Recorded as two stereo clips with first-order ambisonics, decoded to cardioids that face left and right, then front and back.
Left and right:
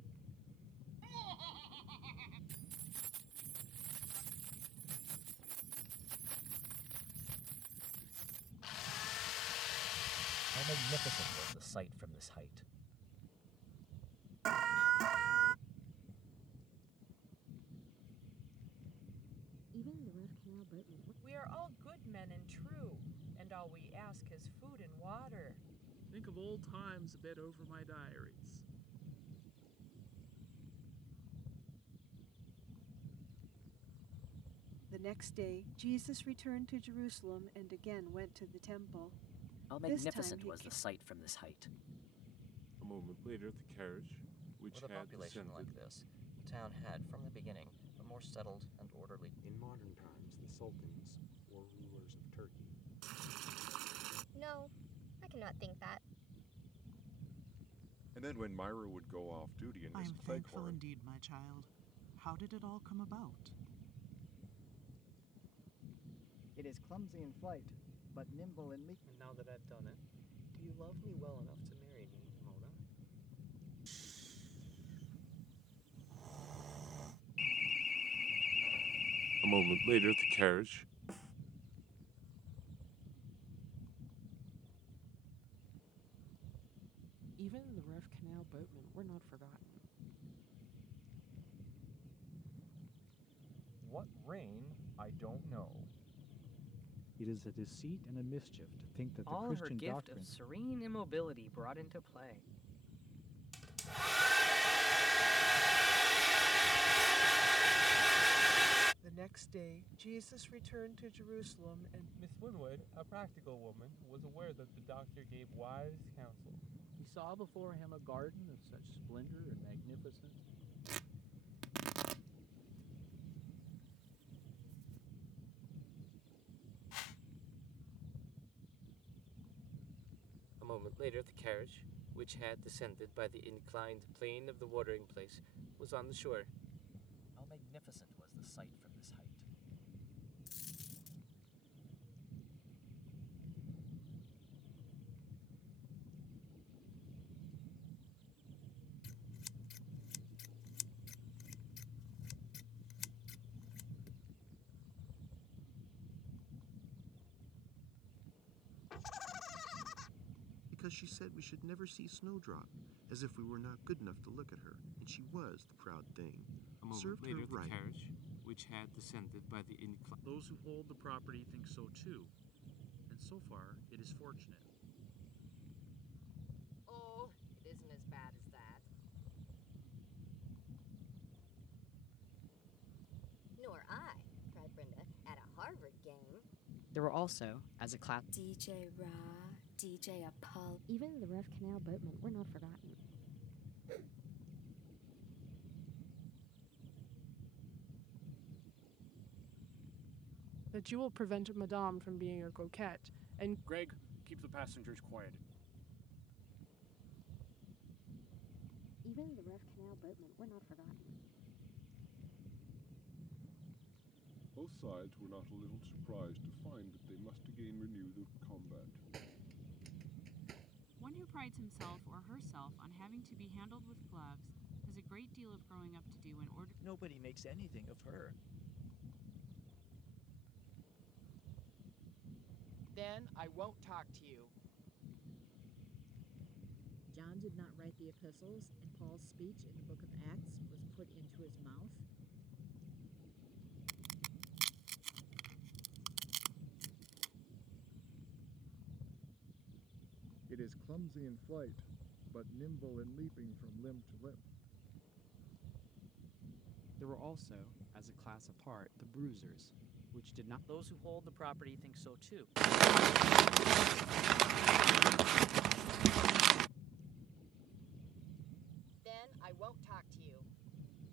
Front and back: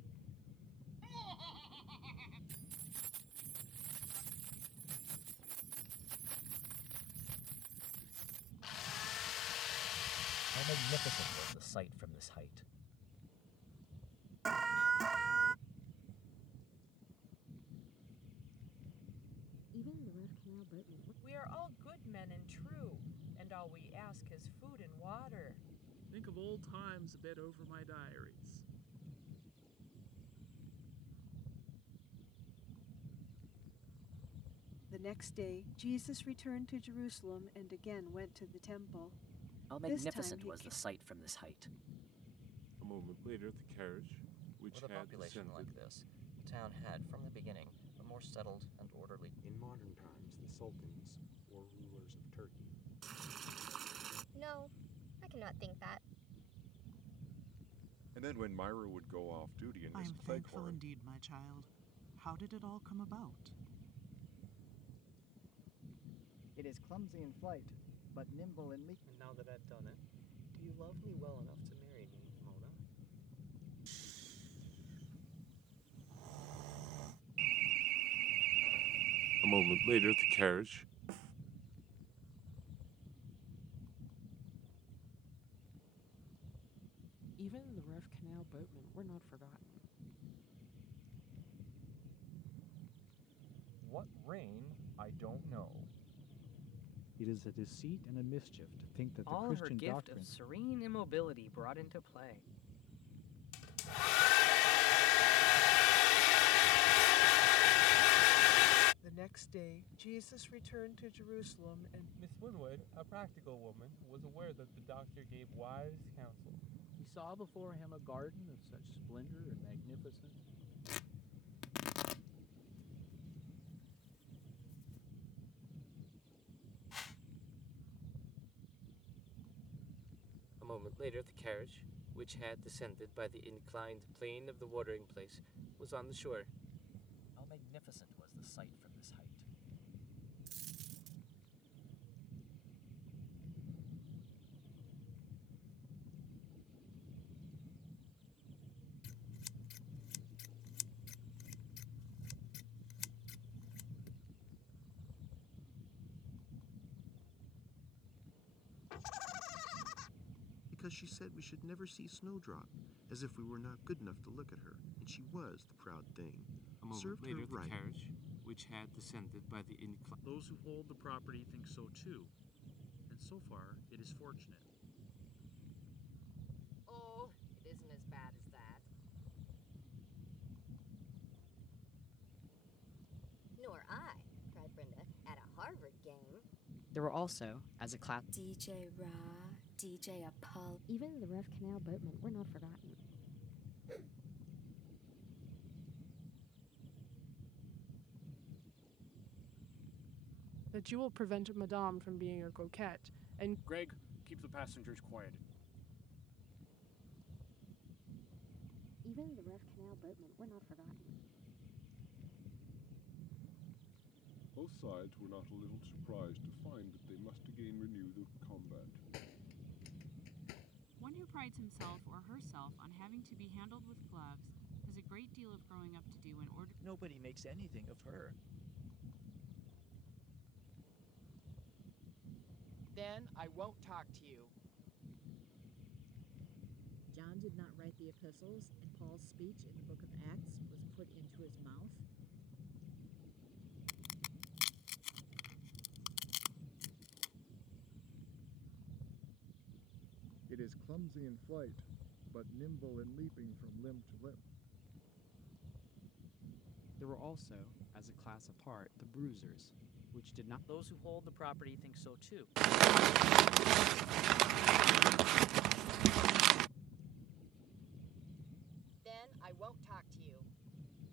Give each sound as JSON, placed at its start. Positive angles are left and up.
{"t": 1.0, "sound": "laughter", "azimuth_deg": -100}
{"t": 2.5, "sound": "keys jangling", "azimuth_deg": -135}
{"t": 8.6, "sound": "a drill", "azimuth_deg": 50}
{"t": 10.5, "sound": "a man speaking", "azimuth_deg": -15}
{"t": 14.4, "sound": "an alarm", "azimuth_deg": -120}
{"t": 19.7, "sound": "a woman speaking", "azimuth_deg": -35}
{"t": 21.2, "sound": "a woman speaking", "azimuth_deg": -35}
{"t": 26.1, "sound": "a woman speaking", "azimuth_deg": -165}
{"t": 34.9, "sound": "a woman speaking", "azimuth_deg": -65}
{"t": 39.7, "sound": "a man speaking", "azimuth_deg": 110}
{"t": 42.8, "sound": "a man speaking", "azimuth_deg": -160}
{"t": 44.7, "sound": "a man speaking", "azimuth_deg": -170}
{"t": 49.4, "sound": "a man speaking", "azimuth_deg": 60}
{"t": 53.0, "sound": "boiling", "azimuth_deg": -120}
{"t": 54.3, "sound": "a woman speaking", "azimuth_deg": -135}
{"t": 58.1, "sound": "a man speaking", "azimuth_deg": -175}
{"t": 59.9, "sound": "a woman speaking", "azimuth_deg": -125}
{"t": 66.6, "sound": "a man speaking", "azimuth_deg": 25}
{"t": 69.1, "sound": "a man speaking", "azimuth_deg": -155}
{"t": 73.9, "sound": "snoring", "azimuth_deg": -160}
{"t": 77.4, "sound": "an alarm", "azimuth_deg": 160}
{"t": 79.4, "sound": "a man speaking", "azimuth_deg": -115}
{"t": 81.1, "sound": "a snare drum", "azimuth_deg": 180}
{"t": 87.4, "sound": "a woman speaking", "azimuth_deg": -60}
{"t": 93.8, "sound": "a man speaking", "azimuth_deg": -165}
{"t": 97.2, "sound": "a man speaking", "azimuth_deg": 10}
{"t": 99.3, "sound": "a man speaking", "azimuth_deg": 5}
{"t": 103.5, "sound": "a hair dryer", "azimuth_deg": 0}
{"t": 109.0, "sound": "a woman speaking", "azimuth_deg": -25}
{"t": 112.2, "sound": "a man speaking", "azimuth_deg": -140}
{"t": 117.0, "sound": "a man speaking", "azimuth_deg": -75}
{"t": 120.8, "sound": "tearing paper", "azimuth_deg": -40}
{"t": 126.9, "sound": "a whoosh", "azimuth_deg": 70}
{"t": 130.6, "sound": "a man speaking", "azimuth_deg": -100}
{"t": 137.4, "sound": "a man speaking", "azimuth_deg": 10}
{"t": 140.5, "sound": "a dropped coin", "azimuth_deg": 140}
{"t": 149.0, "sound": "scissors", "azimuth_deg": 40}
{"t": 158.9, "sound": "laughter", "azimuth_deg": 30}
{"t": 160.7, "sound": "a man speaking", "azimuth_deg": -80}
{"t": 166.8, "sound": "a man speaking", "azimuth_deg": 80}
{"t": 170.2, "sound": "a man speaking", "azimuth_deg": -50}
{"t": 176.9, "sound": "a woman speaking", "azimuth_deg": 60}
{"t": 183.6, "sound": "a woman speaking", "azimuth_deg": 55}
{"t": 186.9, "sound": "a man speaking", "azimuth_deg": 75}
{"t": 188.3, "sound": "a woman speaking", "azimuth_deg": 85}
{"t": 190.9, "sound": "a woman speaking", "azimuth_deg": -60}
{"t": 193.9, "sound": "a whoosh", "azimuth_deg": -100}
{"t": 200.7, "sound": "a woman speaking", "azimuth_deg": -145}
{"t": 203.7, "sound": "a man speaking", "azimuth_deg": -55}
{"t": 209.0, "sound": "a woman speaking", "azimuth_deg": 120}
{"t": 214.6, "sound": "a man speaking", "azimuth_deg": -10}
{"t": 219.1, "sound": "a door slam", "azimuth_deg": -25}
{"t": 221.0, "sound": "a woman speaking", "azimuth_deg": -165}
{"t": 226.8, "sound": "a man speaking", "azimuth_deg": 125}
{"t": 233.0, "sound": "a woman speaking", "azimuth_deg": -125}
{"t": 237.1, "sound": "a woman speaking", "azimuth_deg": -155}
{"t": 243.9, "sound": "a crack", "azimuth_deg": -40}
{"t": 250.5, "sound": "a man speaking", "azimuth_deg": -150}
{"t": 257.0, "sound": "a man speaking", "azimuth_deg": -40}
{"t": 260.7, "sound": "a man speaking", "azimuth_deg": -35}
{"t": 262.6, "sound": "crumpling", "azimuth_deg": -140}
{"t": 269.1, "sound": "a woman speaking", "azimuth_deg": -115}